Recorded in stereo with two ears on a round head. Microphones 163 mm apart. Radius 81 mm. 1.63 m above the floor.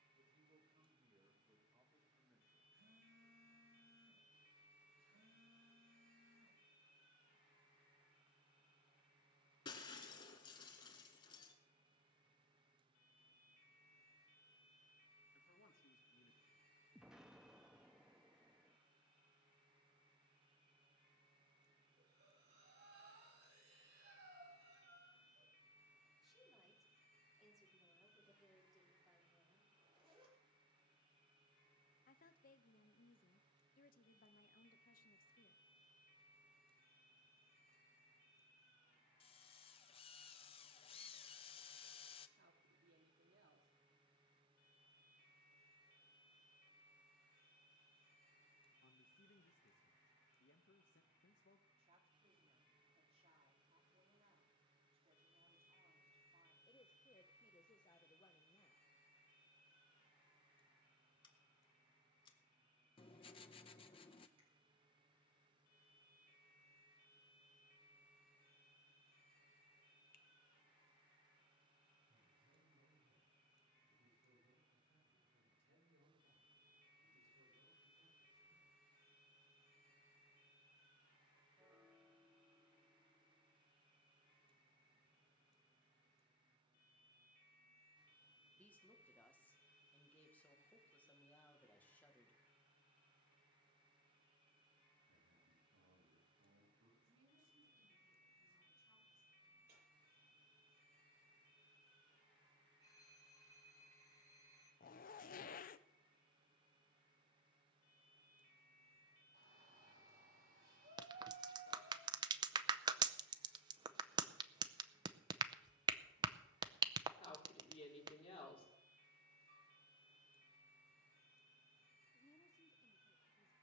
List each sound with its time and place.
0.1 s a man speaking: 40° right (ahead or behind), 3 m; by 2.6 s centre (ahead or behind), 2.5 m
2.7 s a phone buzzing: 75° right (ahead or behind), 3.5 m
9.7 s breaking glass: 25° left (ahead or behind), 2.5 m
15.3 s a man speaking: 80° left, 2 m
16.9 s an explosion: 5° right (ahead or behind), 0.7 m
22.0 s breathing: 60° right (ahead or behind), 9 m
26.2 s a woman speaking: centre (ahead or behind), 4.5 m
29.7 s a zipper: 30° right (ahead or behind), 3.5 m
32.1 s a woman speaking: 45° left (ahead or behind), 0.7 m
39.2 s a drill: 30° left (ahead or behind), 0.7 m
42.4 s a woman speaking: 65° right (ahead or behind), 1.3 m
48.8 s a man speaking: 65° left (ahead or behind), 1.0 m
51.7 s a woman speaking: 35° right (ahead or behind), 3.5 m
56.7 s a woman speaking: 25° left (ahead or behind), 0.8 m
61.2 s scissors: 25° left (ahead or behind), 1.6 m
63.0 s writing: 30° left (ahead or behind), 0.8 m
64.4 s a finger snap: 30° right (ahead or behind), 5.5 m
70.1 s a finger snap: 50° left (ahead or behind), 0.9 m
72.1 s a man speaking: 70° right (ahead or behind), 8.5 m
75.3 s a man speaking: 75° right (ahead or behind), 6.5 m
81.6 s a piano: 10° right (ahead or behind), 1.8 m
88.6 s a woman speaking: 10° left (ahead or behind), 1.9 m
95.1 s a man speaking: 90° right, 4 m
97.0 s a woman speaking: 85° right, 7 m
99.7 s tearing paper: 55° right (ahead or behind), 9 m
102.8 s a phone ringing: 25° left (ahead or behind), 4.5 m
104.8 s a zipper: 50° left (ahead or behind), 0.6 m
109.3 s a shout: 50° right (ahead or behind), 5.5 m
111.0 s a crack: 25° right (ahead or behind), 0.6 m
117.2 s a woman speaking: 35° left (ahead or behind), 5 m
119.5 s a flute: 65° right (ahead or behind), 5.5 m
122.1 s a woman speaking: 20° left (ahead or behind), 0.7 m